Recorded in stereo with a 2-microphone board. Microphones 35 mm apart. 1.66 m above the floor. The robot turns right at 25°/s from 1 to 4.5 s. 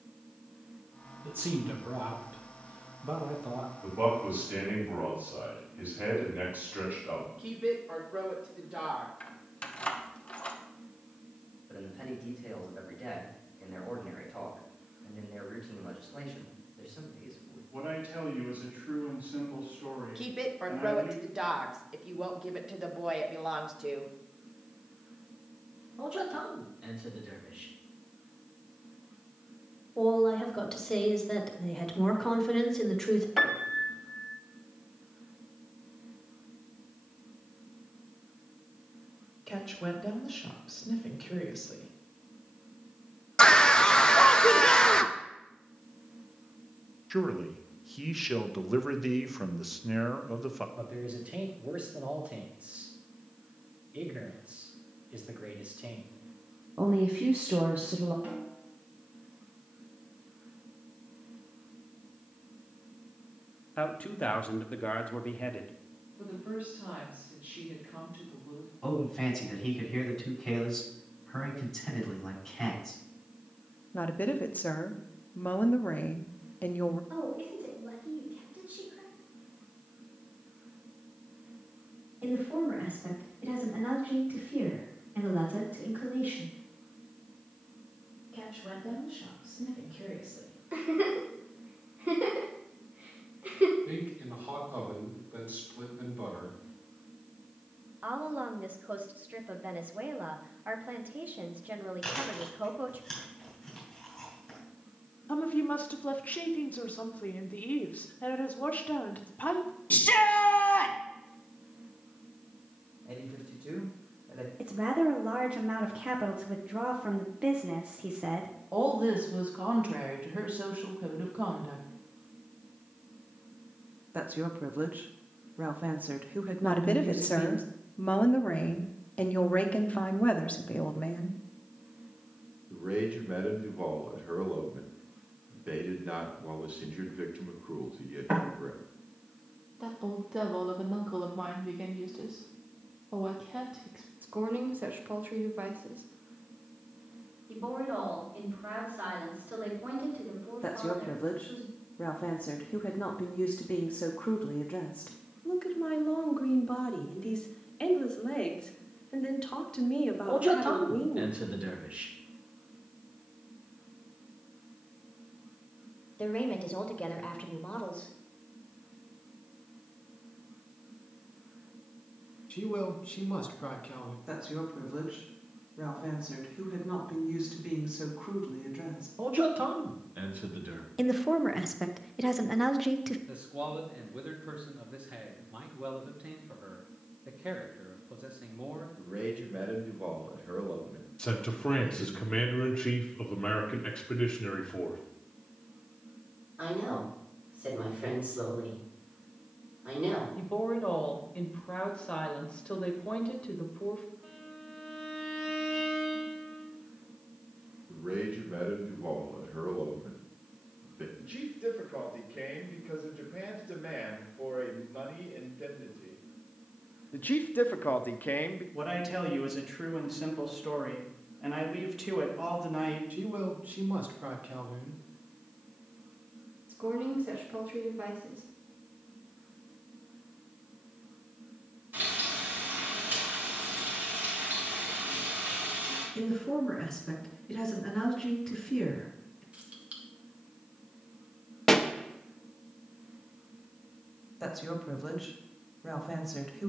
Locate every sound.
1.2 s a man speaking: 95° right, 1.2 m; by 3.7 s 35° right, 1.2 m
3.8 s a man speaking: 85° right, 4.5 m; by 7.3 s 75° right (ahead or behind), 4.5 m
7.4 s a woman speaking: 30° right (ahead or behind), 2.5 m
9.2 s keys jangling: 30° left (ahead or behind), 0.8 m
11.7 s a man speaking: 20° right (ahead or behind), 4 m
17.7 s a man speaking: 60° right (ahead or behind), 4 m
20.1 s a woman speaking: 15° right (ahead or behind), 1.0 m
26.0 s a man speaking: 25° right (ahead or behind), 2.5 m
30.0 s a woman speaking: 10° left (ahead or behind), 1.3 m
33.4 s a piano: 10° right (ahead or behind), 1.7 m
39.5 s a woman speaking: 5° left (ahead or behind), 1.3 m
43.4 s a scream: 20° left (ahead or behind), 0.5 m
47.1 s a man speaking: centre (ahead or behind), 0.7 m
50.8 s a man speaking: 40° right (ahead or behind), 1.2 m
56.8 s a woman speaking: 65° right (ahead or behind), 0.8 m
58.2 s a snare drum: 55° right (ahead or behind), 3 m
63.8 s a man speaking: 40° left (ahead or behind), 0.7 m
66.2 s a woman speaking: 55° right (ahead or behind), 4 m
68.8 s a man speaking: 5° left (ahead or behind), 4.5 m
73.9 s a woman speaking: 55° left (ahead or behind), 0.5 m
77.1 s a woman speaking: 55° right (ahead or behind), 3.5 m
82.2 s a woman speaking: 80° right, 3.5 m
88.3 s a woman speaking: 25° right (ahead or behind), 3 m
90.7 s a giggle: 55° right (ahead or behind), 1.4 m
93.8 s a man speaking: 80° right, 3.5 m
98.0 s a woman speaking: 60° right (ahead or behind), 0.8 m
102.0 s chewing: 15° left (ahead or behind), 3 m
105.3 s a woman speaking: 55° left (ahead or behind), 0.7 m
109.9 s a shout: 50° left (ahead or behind), 0.7 m
113.0 s a man speaking: 70° right (ahead or behind), 1.2 m
114.6 s a woman speaking: 45° right (ahead or behind), 0.7 m
118.7 s a woman speaking: 55° right (ahead or behind), 1.9 m
124.1 s a woman speaking: 65° right (ahead or behind), 0.7 m
126.6 s a woman speaking: 40° left (ahead or behind), 0.7 m
132.7 s a man speaking: 40° right (ahead or behind), 1.3 m
138.3 s knocking: 80° right, 1.4 m
139.8 s a woman speaking: 20° right (ahead or behind), 0.6 m
144.2 s a woman speaking: 65° right (ahead or behind), 0.9 m
147.5 s a woman speaking: 80° right, 4 m
150.6 s a woman speaking: 45° left (ahead or behind), 0.6 m
155.4 s a woman speaking: 25° left (ahead or behind), 1.1 m
160.3 s a man speaking: 45° right (ahead or behind), 1.2 m
166.2 s a woman speaking: 40° left (ahead or behind), 1.0 m
172.5 s a man speaking: 40° left (ahead or behind), 1.5 m
174.3 s a woman speaking: 30° right (ahead or behind), 2.5 m
179.2 s a man speaking: 65° right (ahead or behind), 1.2 m
181.0 s a woman speaking: 5° right (ahead or behind), 0.6 m
183.3 s a man speaking: 40° right (ahead or behind), 1.2 m
189.0 s a man speaking: 40° right (ahead or behind), 1.6 m
191.2 s a man speaking: 30° left (ahead or behind), 0.9 m
196.6 s a woman speaking: 55° right (ahead or behind), 4.5 m
200.4 s a woman speaking: 35° left (ahead or behind), 1.3 m
204.2 s a violin: 20° right (ahead or behind), 1.5 m
207.9 s a man speaking: 50° right (ahead or behind), 1.7 m
211.2 s a man speaking: 40° right (ahead or behind), 4.5 m
217.1 s a man speaking: 60° left (ahead or behind), 0.6 m
218.7 s a man speaking: 10° right (ahead or behind), 1.4 m
223.1 s a man speaking: 55° right (ahead or behind), 1.3 m
226.7 s a woman speaking: 80° right, 2 m
231.9 s frying: 85° right, 3.5 m
236.2 s a woman speaking: 15° left (ahead or behind), 3.5 m
239.5 s keys jangling: 45° right (ahead or behind), 1.1 m
241.7 s a pop: 5° left (ahead or behind), 0.6 m
244.4 s a woman speaking: centre (ahead or behind), 1.3 m